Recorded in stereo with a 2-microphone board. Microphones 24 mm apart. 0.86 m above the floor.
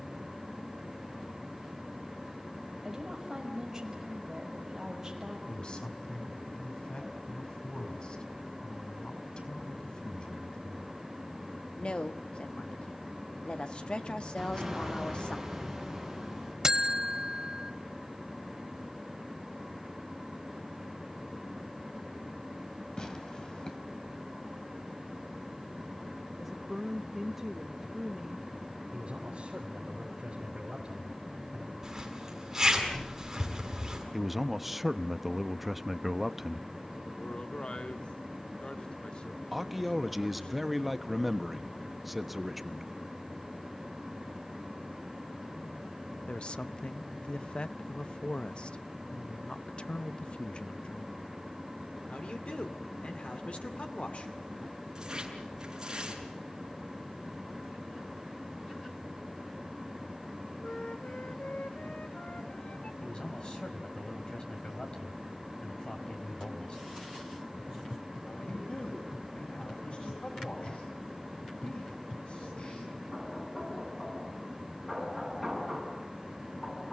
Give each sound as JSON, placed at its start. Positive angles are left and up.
{"t": 2.9, "sound": "a woman speaking", "side_deg": -20, "distance_m": 6.0}
{"t": 5.5, "sound": "a man speaking", "side_deg": 45, "distance_m": 5.5}
{"t": 11.8, "sound": "a woman speaking", "side_deg": 50, "distance_m": 1.4}
{"t": 14.4, "sound": "an explosion", "side_deg": 0, "distance_m": 8.5}
{"t": 16.6, "sound": "a buzzer", "side_deg": -30, "distance_m": 0.9}
{"t": 23.0, "sound": "tearing paper", "side_deg": 40, "distance_m": 2.5}
{"t": 26.4, "sound": "a woman speaking", "side_deg": -15, "distance_m": 0.9}
{"t": 28.9, "sound": "a man speaking", "side_deg": -40, "distance_m": 4.0}
{"t": 31.8, "sound": "a zipper", "side_deg": -15, "distance_m": 7.5}
{"t": 34.1, "sound": "a man speaking", "side_deg": -5, "distance_m": 0.8}
{"t": 37.1, "sound": "a man speaking", "side_deg": 45, "distance_m": 1.6}
{"t": 39.5, "sound": "a man speaking", "side_deg": -5, "distance_m": 1.2}
{"t": 46.3, "sound": "a man speaking", "side_deg": 50, "distance_m": 0.7}
{"t": 52.1, "sound": "a man speaking", "side_deg": 65, "distance_m": 2.5}
{"t": 55.0, "sound": "tearing paper", "side_deg": -25, "distance_m": 6.0}
{"t": 60.6, "sound": "a flute", "side_deg": 80, "distance_m": 1.4}
{"t": 63.0, "sound": "a man speaking", "side_deg": 45, "distance_m": 4.0}
{"t": 68.2, "sound": "a man speaking", "side_deg": 60, "distance_m": 6.5}
{"t": 73.1, "sound": "knocking", "side_deg": 0, "distance_m": 9.0}